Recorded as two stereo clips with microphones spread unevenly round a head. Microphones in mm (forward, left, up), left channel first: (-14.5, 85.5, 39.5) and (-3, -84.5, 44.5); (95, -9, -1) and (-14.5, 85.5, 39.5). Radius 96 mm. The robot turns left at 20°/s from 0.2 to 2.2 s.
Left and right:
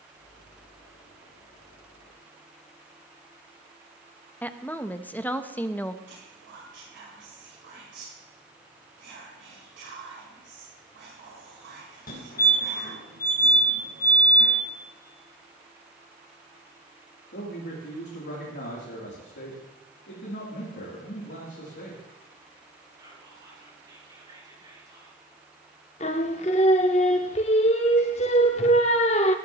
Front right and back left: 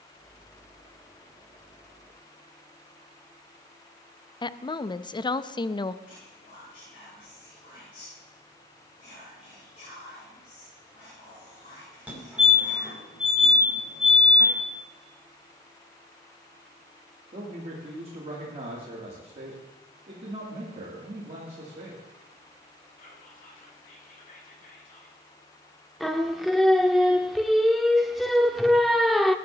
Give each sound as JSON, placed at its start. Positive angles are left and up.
{"t": 4.4, "sound": "a woman speaking", "azimuth_deg": 15, "distance_m": 0.6}
{"t": 6.0, "sound": "whispering", "azimuth_deg": -100, "distance_m": 5.0}
{"t": 12.1, "sound": "a fire alarm", "azimuth_deg": 55, "distance_m": 5.0}
{"t": 17.3, "sound": "a man speaking", "azimuth_deg": 90, "distance_m": 2.5}
{"t": 23.0, "sound": "whispering", "azimuth_deg": -15, "distance_m": 6.5}
{"t": 26.0, "sound": "singing", "azimuth_deg": 80, "distance_m": 0.5}